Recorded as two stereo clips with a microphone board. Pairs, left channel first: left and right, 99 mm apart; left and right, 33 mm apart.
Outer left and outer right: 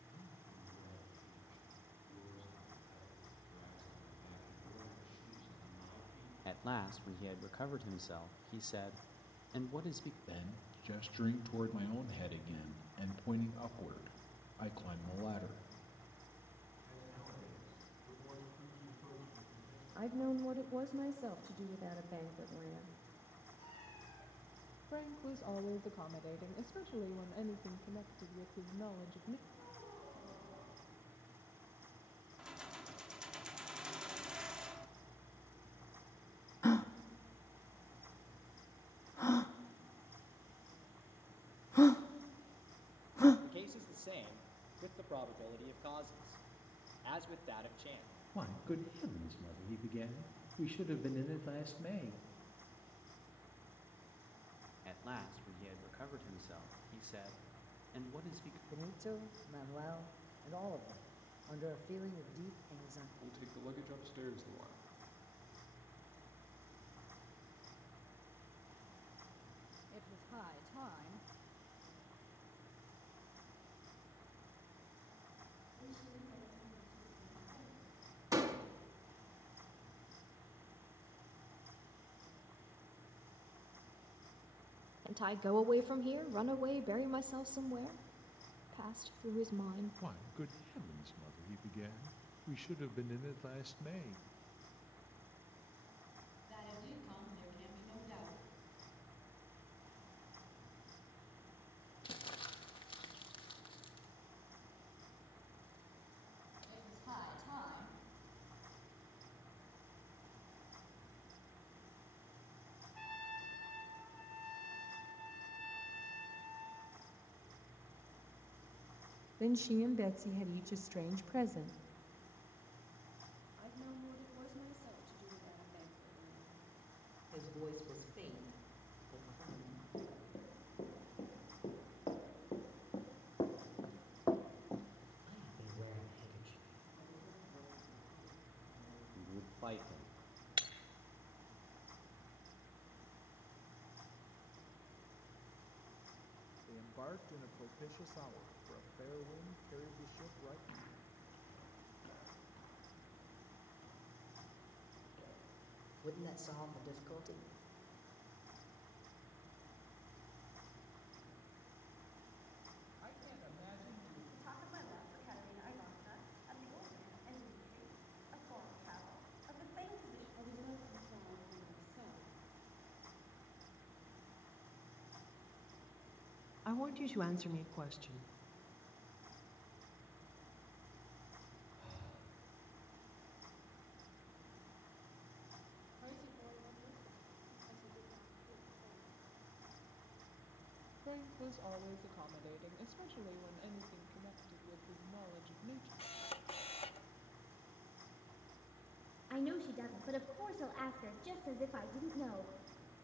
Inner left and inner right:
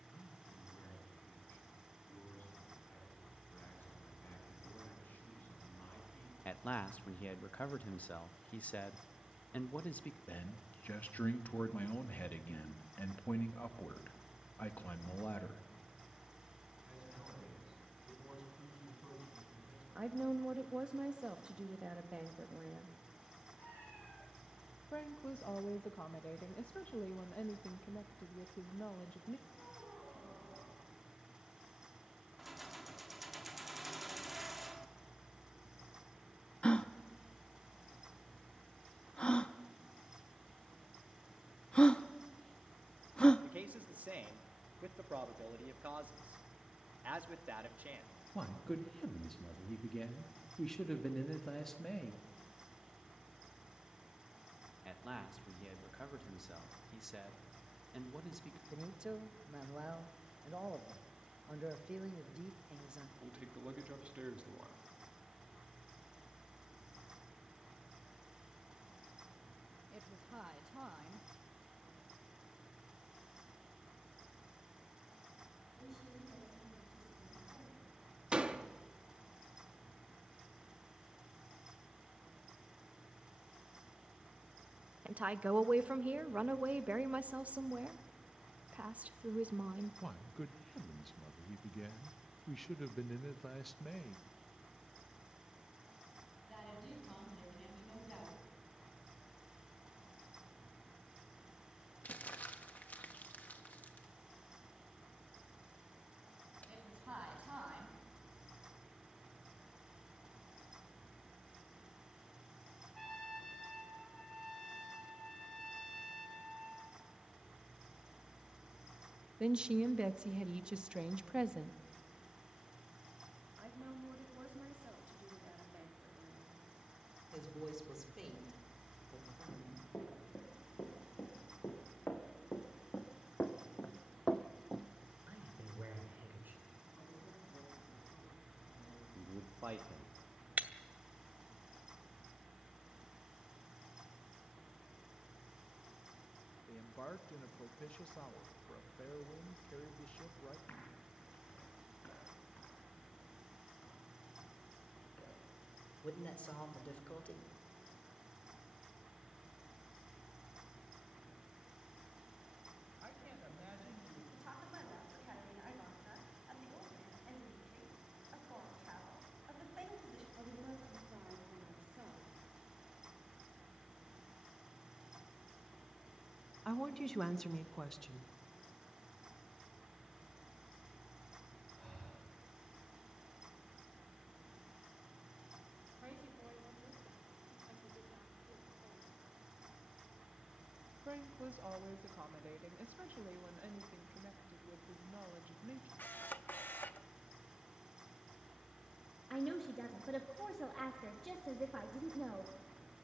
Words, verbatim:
At last, when he had recovered himself, he said, "And what is become?" Then, gesturing toward my own head again, and pointing upward, I climbed the ladder. I've known what it was myself to do without a banquet lamp. Frank was always accommodating, especially when anything connected with his knowledge of me. The case is the same, with the probability of causes, as with that of chance. "Why, good heavens, Mother," he began. "We should have been in it last May." At last, when he had recovered himself, he said, "And what is become?" Benito, Manuel, and all of them, under a feeling of deep anxiety. We'll take the luggage upstairs, Luana. It was high time. Wishing you guys came to see some treasure. Can't I go away from here, run away, bury myself somewhere? Passed through his mind. "Why, good heavens, Mother," he began. "We should have been in it last May." That it did come, there can be no doubt. It was high time. Then she and Betsy had each a strange present. I've known what it was myself to do without a banquet lamp. His voice was faint, but firm. I have been wearing a handkerchief. I would like to offer some help. We would fight him. They embarked in a propitious hour, for a fair wind carried the ship right. Wouldn't that solve the difficulty? I can't imagine you. The talk of my love for Katerina Ivanovna, of the old man and Dmitri, of foreign travel, of the fatal position. I would like to decide for myself. I want you to answer me a question. Crazy boy won't listen because he did not hear before. Frank was always accommodating, especially when anything connected with his knowledge of nature. I know she doesn't, but of course I'll ask her, just as if I didn't know.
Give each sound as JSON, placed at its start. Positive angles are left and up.
{"t": 0.1, "sound": "a man speaking", "side_deg": 80, "distance_m": 9.0}
{"t": 6.5, "sound": "a man speaking", "side_deg": 45, "distance_m": 0.7}
{"t": 10.3, "sound": "a man speaking", "side_deg": 55, "distance_m": 1.3}
{"t": 16.9, "sound": "a man speaking", "side_deg": -15, "distance_m": 8.0}
{"t": 19.9, "sound": "a woman speaking", "side_deg": -35, "distance_m": 1.0}
{"t": 23.6, "sound": "a cat meowing", "side_deg": 85, "distance_m": 9.0}
{"t": 24.9, "sound": "a woman speaking", "side_deg": 45, "distance_m": 0.7}
{"t": 29.5, "sound": "a squeak", "side_deg": -45, "distance_m": 9.5}
{"t": 32.4, "sound": "keys jangling", "side_deg": -10, "distance_m": 1.1}
{"t": 36.6, "sound": "a gasp", "side_deg": 30, "distance_m": 0.7}
{"t": 43.4, "sound": "a man speaking", "side_deg": -60, "distance_m": 1.1}
{"t": 48.4, "sound": "a man speaking", "side_deg": 15, "distance_m": 1.1}
{"t": 54.9, "sound": "a man speaking", "side_deg": -15, "distance_m": 1.3}
{"t": 58.7, "sound": "a man speaking", "side_deg": -30, "distance_m": 1.2}
{"t": 63.2, "sound": "a man speaking", "side_deg": -45, "distance_m": 1.6}
{"t": 69.9, "sound": "a woman speaking", "side_deg": -30, "distance_m": 0.7}
{"t": 75.8, "sound": "a woman speaking", "side_deg": -10, "distance_m": 7.5}
{"t": 78.3, "sound": "a door slam", "side_deg": -35, "distance_m": 1.0}
{"t": 85.0, "sound": "a woman speaking", "side_deg": -50, "distance_m": 0.8}
{"t": 90.0, "sound": "a man speaking", "side_deg": 0, "distance_m": 0.6}
{"t": 96.5, "sound": "a woman speaking", "side_deg": 0, "distance_m": 6.5}
{"t": 102.0, "sound": "crumpling", "side_deg": 60, "distance_m": 1.4}
{"t": 106.7, "sound": "a woman speaking", "side_deg": -40, "distance_m": 6.0}
{"t": 112.9, "sound": "a trumpet", "side_deg": 5, "distance_m": 6.0}
{"t": 119.4, "sound": "a woman speaking", "side_deg": -30, "distance_m": 0.9}
{"t": 123.6, "sound": "a woman speaking", "side_deg": -70, "distance_m": 1.7}
{"t": 127.3, "sound": "a woman speaking", "side_deg": -15, "distance_m": 3.0}
{"t": 129.5, "sound": "running footsteps", "side_deg": 75, "distance_m": 5.0}
{"t": 135.3, "sound": "a man speaking", "side_deg": -75, "distance_m": 3.0}
{"t": 136.8, "sound": "a man speaking", "side_deg": 65, "distance_m": 8.5}
{"t": 139.2, "sound": "a man speaking", "side_deg": -50, "distance_m": 1.0}
{"t": 140.6, "sound": "breaking glass", "side_deg": -50, "distance_m": 0.8}
{"t": 146.7, "sound": "a man speaking", "side_deg": 35, "distance_m": 1.0}
{"t": 150.7, "sound": "typing on a keyboard", "side_deg": 75, "distance_m": 6.5}
{"t": 156.0, "sound": "a man speaking", "side_deg": 45, "distance_m": 2.5}
{"t": 163.0, "sound": "a woman speaking", "side_deg": -45, "distance_m": 4.0}
{"t": 164.3, "sound": "a woman speaking", "side_deg": -20, "distance_m": 5.0}
{"t": 170.4, "sound": "a woman speaking", "side_deg": -75, "distance_m": 2.5}
{"t": 176.7, "sound": "a woman speaking", "side_deg": 10, "distance_m": 0.9}
{"t": 181.8, "sound": "breathing", "side_deg": 5, "distance_m": 7.5}
{"t": 185.9, "sound": "a woman speaking", "side_deg": -50, "distance_m": 3.0}
{"t": 191.1, "sound": "a woman speaking", "side_deg": -65, "distance_m": 1.1}
{"t": 196.0, "sound": "a camera shutter", "side_deg": 80, "distance_m": 0.6}
{"t": 199.3, "sound": "a woman speaking", "side_deg": 5, "distance_m": 1.5}